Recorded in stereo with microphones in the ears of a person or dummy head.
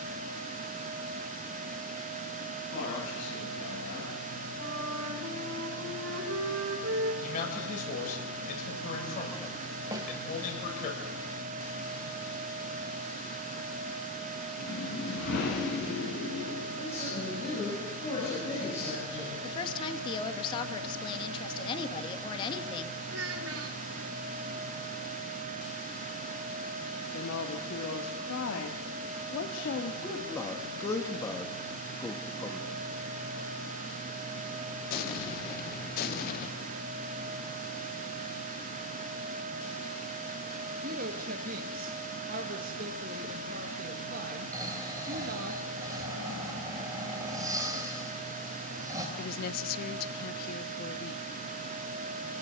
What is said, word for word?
He mounted his horse and took her in front of him, and holding her carefully. The first time Theo ever saw her display an interest in anybody or in anything. And all the heroes cried, "What shall we do?" Blood, green blood, called the problem. Hero techniques, however skillfully and powerfully applied, do not. It was necessary to have here for a week.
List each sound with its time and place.
2.7 s a man speaking: 70° left (ahead or behind), 8 m
4.6 s a flute: 80° right, 3 m
7.2 s a man speaking: 45° left (ahead or behind), 6.5 m
9.9 s a snare drum: 20° right (ahead or behind), 2.5 m
14.6 s a whoosh: 70° left (ahead or behind), 7.5 m
16.8 s a man speaking: 30° left (ahead or behind), 9 m
19.4 s a woman speaking: 30° left (ahead or behind), 1.8 m
23.1 s a child speaking: 85° right, 1.6 m
27.1 s a woman speaking: 80° left, 1.8 m
30.0 s a man speaking: 20° left (ahead or behind), 2.5 m
34.9 s an explosion: 50° left (ahead or behind), 3 m
40.8 s a woman speaking: 50° right (ahead or behind), 1.6 m
44.5 s snoring: 20° right (ahead or behind), 4.5 m
49.1 s a woman speaking: 50° left (ahead or behind), 1.1 m